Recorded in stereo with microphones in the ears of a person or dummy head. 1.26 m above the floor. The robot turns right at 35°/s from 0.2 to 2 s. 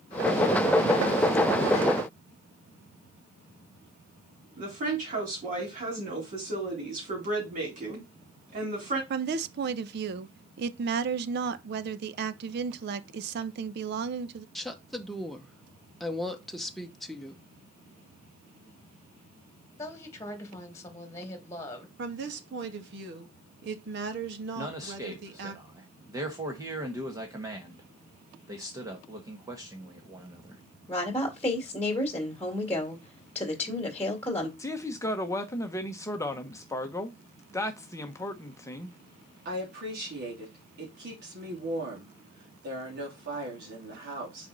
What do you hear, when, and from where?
4.6 s a woman speaking: 35° right (ahead or behind), 4 m
9.1 s a woman speaking: 65° right (ahead or behind), 0.7 m
14.6 s a woman speaking: centre (ahead or behind), 1.0 m
19.8 s a woman speaking: 10° left (ahead or behind), 1.9 m
22.0 s a woman speaking: 70° right (ahead or behind), 1.6 m
24.6 s a man speaking: 10° right (ahead or behind), 1.1 m
30.9 s a woman speaking: 5° left (ahead or behind), 1.8 m
34.6 s a man speaking: 20° left (ahead or behind), 0.9 m
39.5 s a woman speaking: 50° right (ahead or behind), 3 m